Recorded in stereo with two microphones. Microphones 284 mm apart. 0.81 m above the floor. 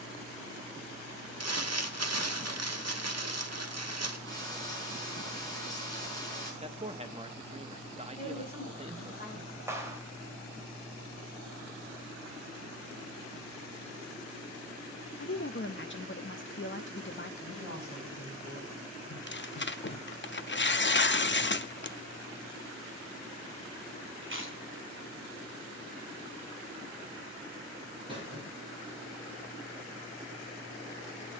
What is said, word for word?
That forehead mark gives me the idea of someone with an introvert. Have you ever imagined what it must feel like to be divided into also?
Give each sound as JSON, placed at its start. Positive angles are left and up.
{"t": 1.4, "sound": "crumpling", "side_deg": -65, "distance_m": 0.9}
{"t": 4.3, "sound": "frying", "side_deg": 15, "distance_m": 5.5}
{"t": 6.6, "sound": "a man speaking", "side_deg": -20, "distance_m": 0.9}
{"t": 8.2, "sound": "a woman speaking", "side_deg": 30, "distance_m": 5.0}
{"t": 9.7, "sound": "a clap", "side_deg": -10, "distance_m": 2.5}
{"t": 15.2, "sound": "a woman speaking", "side_deg": 45, "distance_m": 0.7}
{"t": 17.4, "sound": "a woman speaking", "side_deg": 50, "distance_m": 3.0}
{"t": 19.1, "sound": "tearing paper", "side_deg": 40, "distance_m": 0.5}
{"t": 24.2, "sound": "chewing", "side_deg": -45, "distance_m": 1.8}
{"t": 28.1, "sound": "a squeak", "side_deg": -15, "distance_m": 4.0}